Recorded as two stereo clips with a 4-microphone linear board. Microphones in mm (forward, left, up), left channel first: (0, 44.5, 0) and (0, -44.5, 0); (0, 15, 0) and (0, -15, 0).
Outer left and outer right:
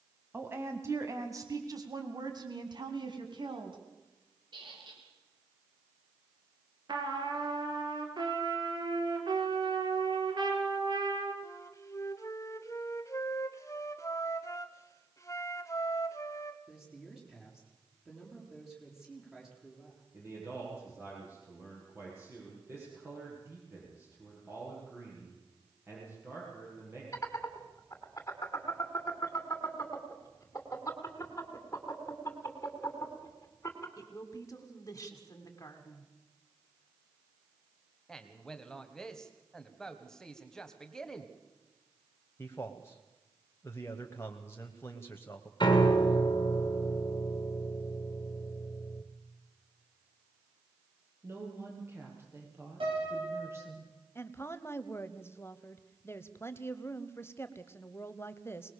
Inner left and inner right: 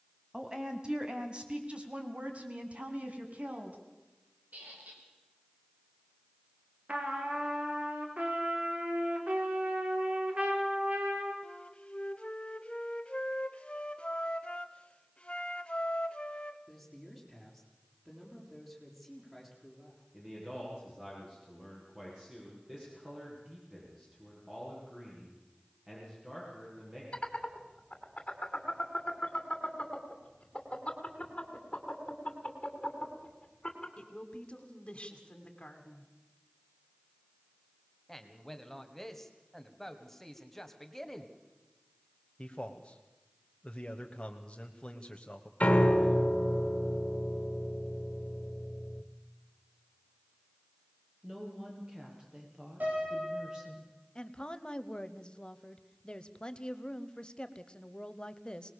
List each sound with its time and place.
0.3 s a woman speaking: 25° right (ahead or behind), 2.0 m; by 3.8 s 60° right (ahead or behind), 3 m
4.5 s a squeak: 60° right (ahead or behind), 4 m
6.9 s a trumpet: 55° right (ahead or behind), 3 m
11.4 s a flute: 35° left (ahead or behind), 1.0 m
16.7 s a man speaking: 5° right (ahead or behind), 6 m
20.1 s a man speaking: 25° right (ahead or behind), 7 m
27.1 s laughter: 25° left (ahead or behind), 2.5 m
34.0 s a woman speaking: 35° left (ahead or behind), 3 m
38.1 s a man speaking: 5° left (ahead or behind), 1.7 m
42.4 s a man speaking: 30° left (ahead or behind), 1.2 m
45.6 s a piano: 50° left (ahead or behind), 2 m
51.2 s a woman speaking: 30° right (ahead or behind), 5.5 m
52.8 s a piano: 80° right, 8.5 m
54.1 s a woman speaking: 30° left (ahead or behind), 1.0 m